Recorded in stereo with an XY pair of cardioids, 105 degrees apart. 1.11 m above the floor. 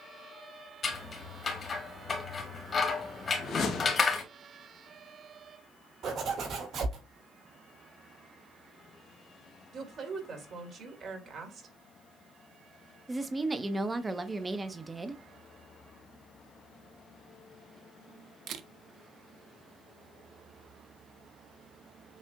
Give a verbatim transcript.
You'll play with us, won't you? Eric asked. Does this mean that you no longer love your maid as you did?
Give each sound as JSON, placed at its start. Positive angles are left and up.
{"t": 0.8, "sound": "scissors", "azimuth_deg": 40, "distance_m": 1.3}
{"t": 3.4, "sound": "a whoosh", "azimuth_deg": 65, "distance_m": 1.0}
{"t": 6.0, "sound": "a zipper", "azimuth_deg": -65, "distance_m": 2.0}
{"t": 9.7, "sound": "a woman speaking", "azimuth_deg": -55, "distance_m": 1.8}
{"t": 13.1, "sound": "a woman speaking", "azimuth_deg": -20, "distance_m": 0.7}
{"t": 18.5, "sound": "a camera shutter", "azimuth_deg": -65, "distance_m": 0.6}